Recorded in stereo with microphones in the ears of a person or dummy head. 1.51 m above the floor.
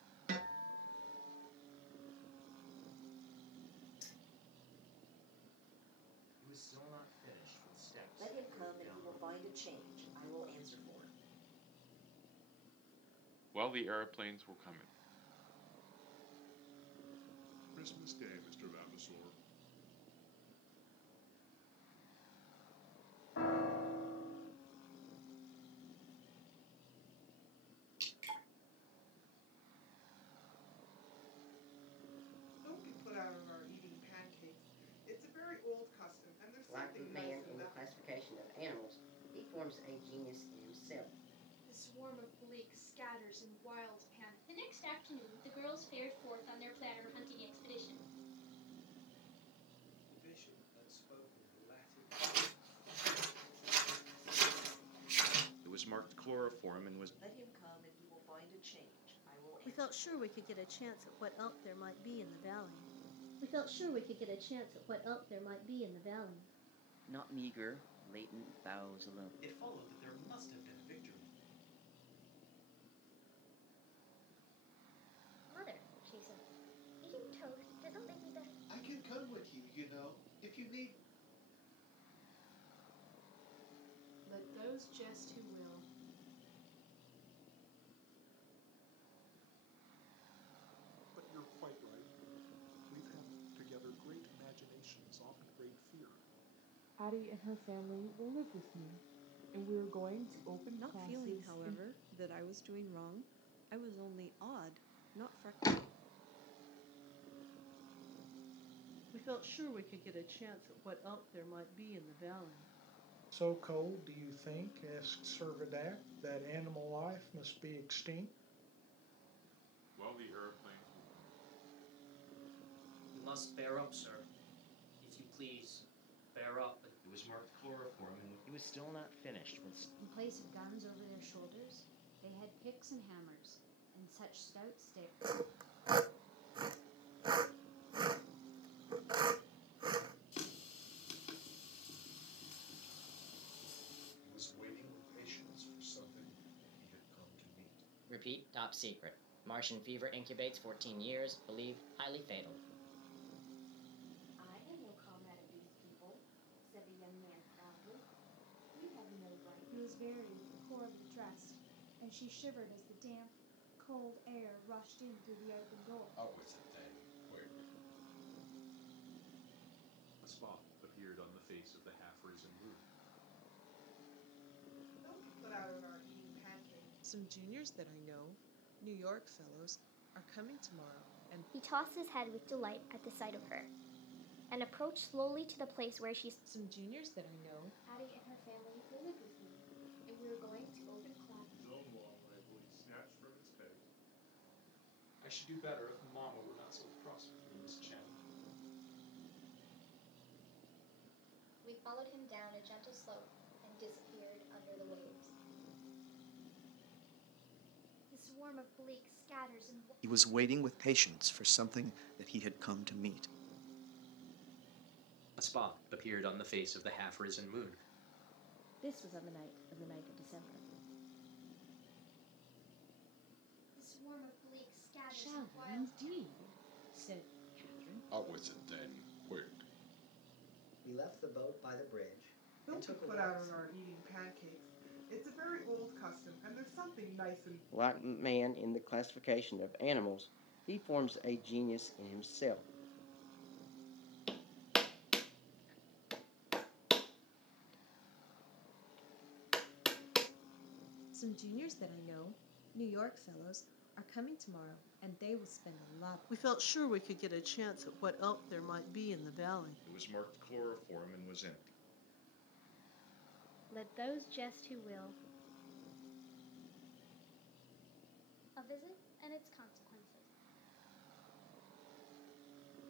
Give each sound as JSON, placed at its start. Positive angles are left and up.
{"t": 0.3, "sound": "a guitar", "side_deg": -50, "distance_m": 5.5}
{"t": 4.0, "sound": "keys jangling", "side_deg": 75, "distance_m": 5.5}
{"t": 6.4, "sound": "a man speaking", "side_deg": -25, "distance_m": 3.5}
{"t": 8.2, "sound": "a woman speaking", "side_deg": -35, "distance_m": 3.0}
{"t": 13.5, "sound": "a man speaking", "side_deg": -10, "distance_m": 0.9}
{"t": 17.8, "sound": "a man speaking", "side_deg": -70, "distance_m": 1.5}
{"t": 23.4, "sound": "a piano", "side_deg": 65, "distance_m": 3.0}
{"t": 28.0, "sound": "dripping", "side_deg": -20, "distance_m": 4.0}
{"t": 32.6, "sound": "a woman speaking", "side_deg": 55, "distance_m": 4.0}
{"t": 36.7, "sound": "a man speaking", "side_deg": -5, "distance_m": 5.0}
{"t": 41.7, "sound": "a woman speaking", "side_deg": 5, "distance_m": 6.0}
{"t": 44.5, "sound": "a woman speaking", "side_deg": 30, "distance_m": 6.5}
{"t": 50.1, "sound": "a man speaking", "side_deg": 45, "distance_m": 4.0}
{"t": 52.1, "sound": "scissors", "side_deg": -50, "distance_m": 4.5}
{"t": 55.6, "sound": "a man speaking", "side_deg": -75, "distance_m": 1.2}
{"t": 57.2, "sound": "a woman speaking", "side_deg": 5, "distance_m": 5.5}
{"t": 59.6, "sound": "a woman speaking", "side_deg": 60, "distance_m": 0.5}
{"t": 63.4, "sound": "a woman speaking", "side_deg": -45, "distance_m": 1.1}
{"t": 67.1, "sound": "a man speaking", "side_deg": -10, "distance_m": 0.9}
{"t": 69.4, "sound": "a man speaking", "side_deg": 55, "distance_m": 4.5}
{"t": 75.5, "sound": "a woman speaking", "side_deg": -10, "distance_m": 2.0}
{"t": 78.7, "sound": "a man speaking", "side_deg": 30, "distance_m": 3.5}
{"t": 84.3, "sound": "a woman speaking", "side_deg": -75, "distance_m": 3.0}
{"t": 91.2, "sound": "a man speaking", "side_deg": -75, "distance_m": 1.4}
{"t": 97.0, "sound": "a woman speaking", "side_deg": -35, "distance_m": 0.6}
{"t": 100.8, "sound": "a woman speaking", "side_deg": -50, "distance_m": 0.7}
{"t": 105.6, "sound": "a door slam", "side_deg": 20, "distance_m": 1.7}
{"t": 109.1, "sound": "a woman speaking", "side_deg": -15, "distance_m": 1.0}
{"t": 113.3, "sound": "a man speaking", "side_deg": -25, "distance_m": 1.8}
{"t": 120.0, "sound": "a man speaking", "side_deg": -75, "distance_m": 1.6}
{"t": 123.1, "sound": "a man speaking", "side_deg": -85, "distance_m": 3.5}
{"t": 127.0, "sound": "a man speaking", "side_deg": 40, "distance_m": 6.0}
{"t": 128.5, "sound": "a man speaking", "side_deg": 5, "distance_m": 0.9}
{"t": 130.0, "sound": "a woman speaking", "side_deg": -85, "distance_m": 0.9}
{"t": 135.2, "sound": "sawing", "side_deg": -25, "distance_m": 0.6}
{"t": 140.3, "sound": "a running tap", "side_deg": 30, "distance_m": 2.5}
{"t": 144.2, "sound": "a man speaking", "side_deg": 30, "distance_m": 7.0}
{"t": 148.1, "sound": "a man speaking", "side_deg": -30, "distance_m": 1.7}
{"t": 154.4, "sound": "a woman speaking", "side_deg": -15, "distance_m": 4.0}
{"t": 159.7, "sound": "a woman speaking", "side_deg": -70, "distance_m": 1.0}
{"t": 166.2, "sound": "a man speaking", "side_deg": 25, "distance_m": 7.5}
{"t": 170.2, "sound": "a man speaking", "side_deg": -75, "distance_m": 1.1}
{"t": 175.0, "sound": "a woman speaking", "side_deg": 15, "distance_m": 7.0}
{"t": 177.0, "sound": "a woman speaking", "side_deg": -70, "distance_m": 0.8}
{"t": 181.5, "sound": "a woman speaking", "side_deg": -15, "distance_m": 0.8}
{"t": 186.5, "sound": "a woman speaking", "side_deg": -35, "distance_m": 1.3}
{"t": 187.8, "sound": "a woman speaking", "side_deg": 20, "distance_m": 4.5}
{"t": 191.5, "sound": "a man speaking", "side_deg": 80, "distance_m": 2.0}
{"t": 195.2, "sound": "a man speaking", "side_deg": 35, "distance_m": 5.5}
{"t": 201.6, "sound": "a woman speaking", "side_deg": -30, "distance_m": 5.5}
{"t": 208.1, "sound": "a woman speaking", "side_deg": -10, "distance_m": 1.9}
{"t": 210.0, "sound": "a man speaking", "side_deg": -80, "distance_m": 0.6}
{"t": 215.4, "sound": "a man speaking", "side_deg": -55, "distance_m": 1.3}
{"t": 218.8, "sound": "a woman speaking", "side_deg": 5, "distance_m": 0.9}
{"t": 223.8, "sound": "a woman speaking", "side_deg": 20, "distance_m": 7.5}
{"t": 225.1, "sound": "a woman speaking", "side_deg": -50, "distance_m": 0.9}
{"t": 228.1, "sound": "a man speaking", "side_deg": -30, "distance_m": 1.3}
{"t": 230.8, "sound": "a man speaking", "side_deg": 70, "distance_m": 3.0}
{"t": 232.7, "sound": "a woman speaking", "side_deg": -55, "distance_m": 2.0}
{"t": 237.7, "sound": "a man speaking", "side_deg": 35, "distance_m": 0.6}
{"t": 244.3, "sound": "hammering", "side_deg": 0, "distance_m": 0.7}
{"t": 251.1, "sound": "a woman speaking", "side_deg": 85, "distance_m": 0.7}
{"t": 256.3, "sound": "a woman speaking", "side_deg": 65, "distance_m": 0.6}
{"t": 259.9, "sound": "a man speaking", "side_deg": 55, "distance_m": 1.6}
{"t": 263.7, "sound": "a woman speaking", "side_deg": 5, "distance_m": 0.8}
{"t": 268.6, "sound": "a woman speaking", "side_deg": 20, "distance_m": 1.5}